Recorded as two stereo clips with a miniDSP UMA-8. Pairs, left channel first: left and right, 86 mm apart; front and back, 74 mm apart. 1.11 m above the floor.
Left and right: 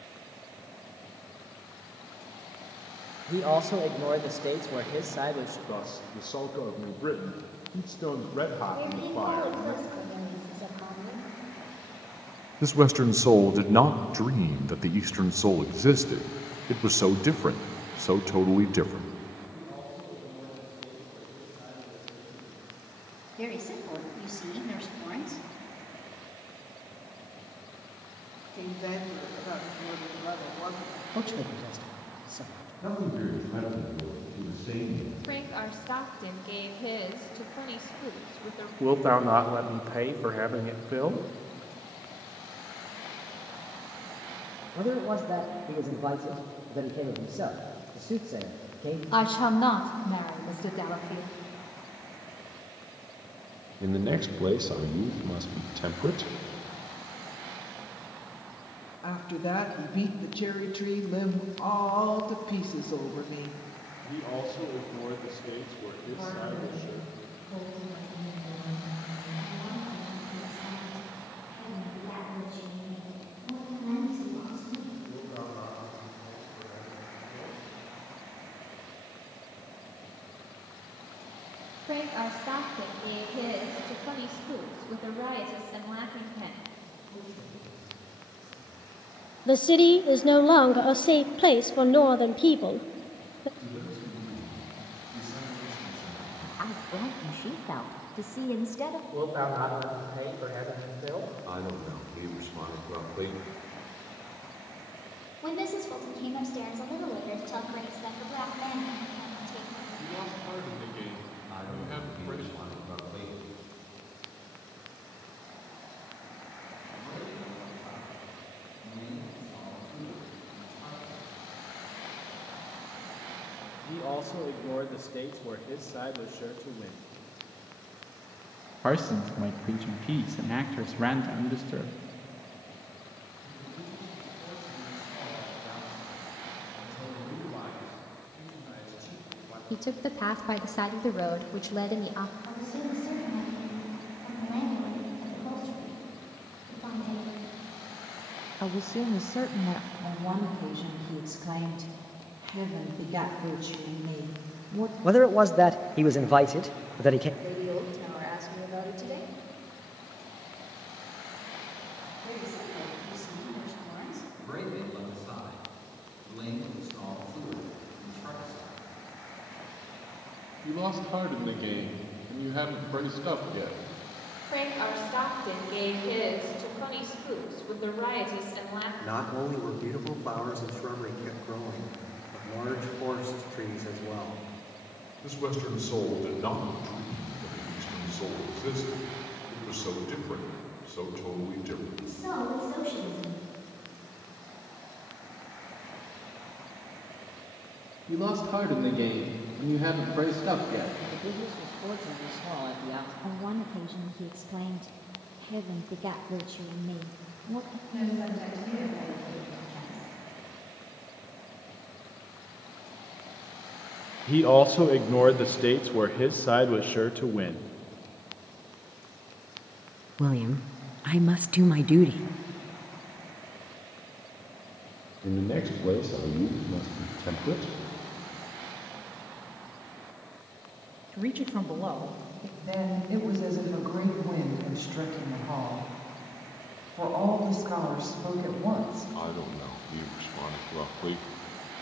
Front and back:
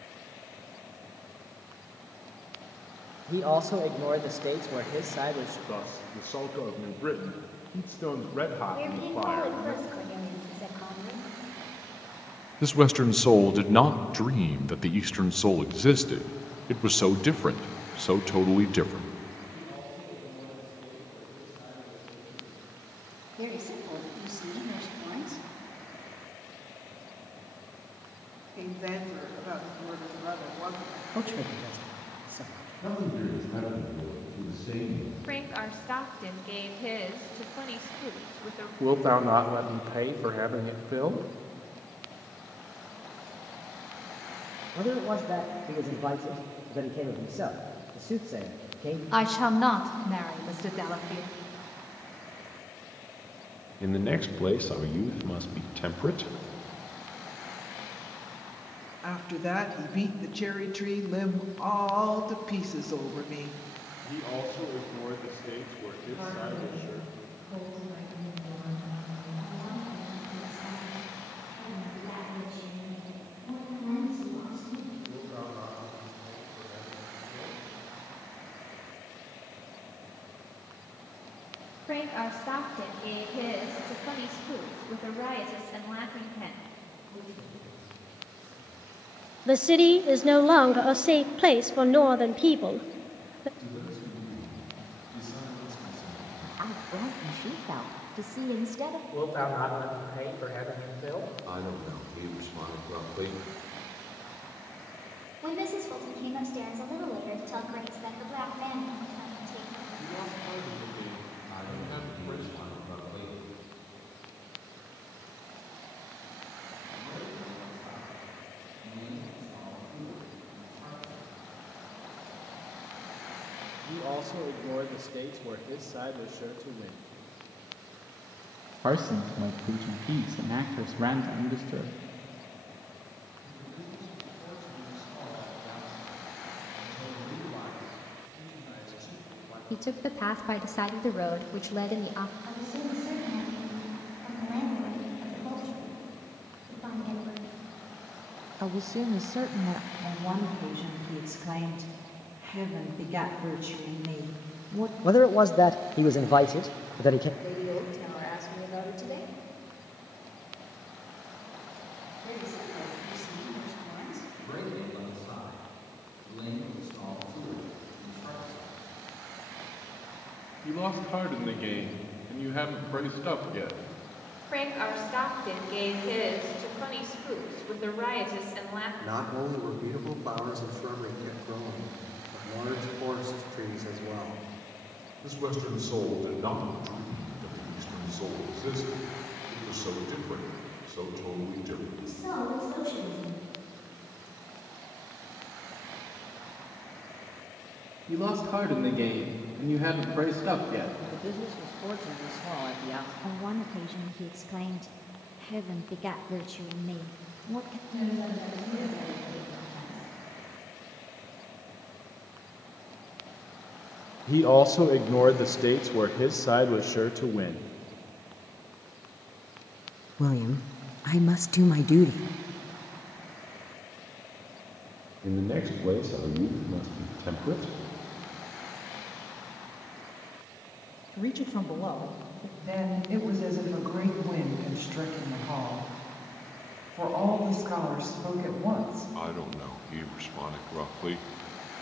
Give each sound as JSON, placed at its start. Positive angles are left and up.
{"t": 3.3, "sound": "a man speaking", "azimuth_deg": -140, "distance_m": 1.3}
{"t": 5.7, "sound": "a man speaking", "azimuth_deg": 60, "distance_m": 1.3}
{"t": 8.7, "sound": "a woman speaking", "azimuth_deg": -65, "distance_m": 4.0}
{"t": 12.6, "sound": "a man speaking", "azimuth_deg": -85, "distance_m": 0.7}
{"t": 19.5, "sound": "a man speaking", "azimuth_deg": 20, "distance_m": 6.5}
{"t": 23.4, "sound": "a woman speaking", "azimuth_deg": 170, "distance_m": 2.5}
{"t": 28.6, "sound": "a woman speaking", "azimuth_deg": 120, "distance_m": 3.0}
{"t": 31.1, "sound": "a man speaking", "azimuth_deg": -115, "distance_m": 1.6}
{"t": 32.8, "sound": "a man speaking", "azimuth_deg": 35, "distance_m": 6.0}
{"t": 35.3, "sound": "a woman speaking", "azimuth_deg": 70, "distance_m": 1.6}
{"t": 38.8, "sound": "a man speaking", "azimuth_deg": -150, "distance_m": 1.0}
{"t": 44.8, "sound": "a man speaking", "azimuth_deg": -115, "distance_m": 1.5}
{"t": 49.1, "sound": "a woman speaking", "azimuth_deg": 90, "distance_m": 1.6}
{"t": 53.8, "sound": "a man speaking", "azimuth_deg": -70, "distance_m": 1.4}
{"t": 59.0, "sound": "a woman speaking", "azimuth_deg": 90, "distance_m": 1.7}
{"t": 64.0, "sound": "a man speaking", "azimuth_deg": 60, "distance_m": 2.5}
{"t": 66.1, "sound": "a woman speaking", "azimuth_deg": 95, "distance_m": 7.0}
{"t": 69.4, "sound": "a woman speaking", "azimuth_deg": 45, "distance_m": 9.0}
{"t": 75.0, "sound": "a man speaking", "azimuth_deg": 110, "distance_m": 4.0}
{"t": 81.9, "sound": "a woman speaking", "azimuth_deg": -55, "distance_m": 1.9}
{"t": 87.1, "sound": "a man speaking", "azimuth_deg": 125, "distance_m": 9.5}
{"t": 89.5, "sound": "a woman speaking", "azimuth_deg": 105, "distance_m": 0.5}
{"t": 93.6, "sound": "a man speaking", "azimuth_deg": -10, "distance_m": 5.5}
{"t": 96.4, "sound": "a woman speaking", "azimuth_deg": 145, "distance_m": 1.0}
{"t": 99.1, "sound": "a man speaking", "azimuth_deg": -45, "distance_m": 4.5}
{"t": 101.5, "sound": "a man speaking", "azimuth_deg": -140, "distance_m": 2.5}
{"t": 105.4, "sound": "a woman speaking", "azimuth_deg": 125, "distance_m": 3.5}
{"t": 110.0, "sound": "a man speaking", "azimuth_deg": 10, "distance_m": 3.5}
{"t": 111.5, "sound": "a man speaking", "azimuth_deg": -20, "distance_m": 5.5}
{"t": 116.9, "sound": "a man speaking", "azimuth_deg": 130, "distance_m": 6.0}
{"t": 123.8, "sound": "a man speaking", "azimuth_deg": 145, "distance_m": 1.7}
{"t": 128.8, "sound": "a man speaking", "azimuth_deg": -175, "distance_m": 0.9}
{"t": 133.4, "sound": "a man speaking", "azimuth_deg": 35, "distance_m": 6.0}
{"t": 139.7, "sound": "a woman speaking", "azimuth_deg": 45, "distance_m": 1.2}
{"t": 142.4, "sound": "a woman speaking", "azimuth_deg": 100, "distance_m": 6.0}
{"t": 148.6, "sound": "a woman speaking", "azimuth_deg": 145, "distance_m": 0.8}
{"t": 150.0, "sound": "a woman speaking", "azimuth_deg": -120, "distance_m": 1.7}
{"t": 155.0, "sound": "a man speaking", "azimuth_deg": -5, "distance_m": 0.7}
{"t": 157.4, "sound": "a woman speaking", "azimuth_deg": -35, "distance_m": 3.5}
{"t": 162.2, "sound": "a woman speaking", "azimuth_deg": 45, "distance_m": 5.0}
{"t": 164.3, "sound": "a man speaking", "azimuth_deg": 10, "distance_m": 10.0}
{"t": 170.6, "sound": "a man speaking", "azimuth_deg": -65, "distance_m": 2.0}
{"t": 174.5, "sound": "a woman speaking", "azimuth_deg": 75, "distance_m": 3.5}
{"t": 179.0, "sound": "a man speaking", "azimuth_deg": 150, "distance_m": 3.0}
{"t": 185.2, "sound": "a man speaking", "azimuth_deg": 145, "distance_m": 4.0}
{"t": 192.0, "sound": "a woman speaking", "azimuth_deg": 25, "distance_m": 9.0}
{"t": 198.1, "sound": "a man speaking", "azimuth_deg": -125, "distance_m": 2.5}
{"t": 201.0, "sound": "a man speaking", "azimuth_deg": -80, "distance_m": 1.5}
{"t": 203.2, "sound": "a woman speaking", "azimuth_deg": -90, "distance_m": 0.9}
{"t": 207.9, "sound": "a woman speaking", "azimuth_deg": 0, "distance_m": 8.0}
{"t": 214.3, "sound": "a man speaking", "azimuth_deg": 25, "distance_m": 0.9}
{"t": 220.2, "sound": "a woman speaking", "azimuth_deg": -25, "distance_m": 0.5}
{"t": 225.2, "sound": "a man speaking", "azimuth_deg": 135, "distance_m": 1.6}
{"t": 231.1, "sound": "a man speaking", "azimuth_deg": -20, "distance_m": 1.9}
{"t": 232.6, "sound": "a woman speaking", "azimuth_deg": -130, "distance_m": 2.5}
{"t": 239.2, "sound": "a man speaking", "azimuth_deg": 85, "distance_m": 1.2}